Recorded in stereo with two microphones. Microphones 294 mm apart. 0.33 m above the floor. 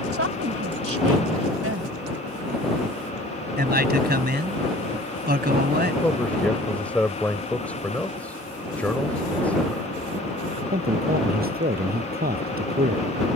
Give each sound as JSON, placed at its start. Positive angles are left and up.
{"t": 0.1, "sound": "a woman speaking", "side_deg": -45}
{"t": 3.6, "sound": "a man speaking", "side_deg": -35}
{"t": 6.0, "sound": "a man speaking", "side_deg": 5}
{"t": 10.7, "sound": "a man speaking", "side_deg": -30}